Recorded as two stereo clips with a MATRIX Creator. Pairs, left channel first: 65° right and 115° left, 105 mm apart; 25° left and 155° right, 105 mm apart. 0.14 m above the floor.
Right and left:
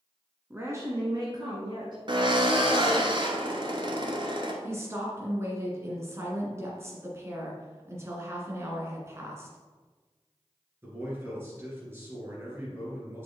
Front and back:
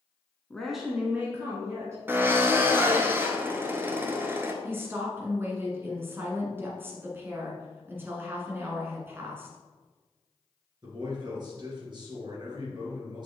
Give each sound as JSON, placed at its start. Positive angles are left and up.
{"t": 0.5, "sound": "a woman speaking", "azimuth_deg": 95, "distance_m": 1.1}
{"t": 2.1, "sound": "a drill", "azimuth_deg": 140, "distance_m": 0.9}
{"t": 4.6, "sound": "a woman speaking", "azimuth_deg": 155, "distance_m": 1.8}
{"t": 10.8, "sound": "a man speaking", "azimuth_deg": 175, "distance_m": 3.0}